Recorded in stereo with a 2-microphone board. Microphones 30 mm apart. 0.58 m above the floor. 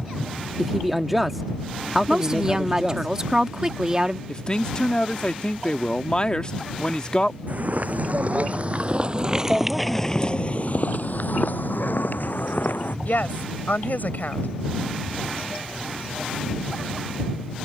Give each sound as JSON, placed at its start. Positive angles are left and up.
{"t": 0.6, "sound": "a man speaking", "side_deg": -5}
{"t": 2.1, "sound": "a woman speaking", "side_deg": -20}
{"t": 4.3, "sound": "a man speaking", "side_deg": 30}
{"t": 7.5, "sound": "footsteps", "side_deg": -55}
{"t": 13.1, "sound": "a woman speaking", "side_deg": 70}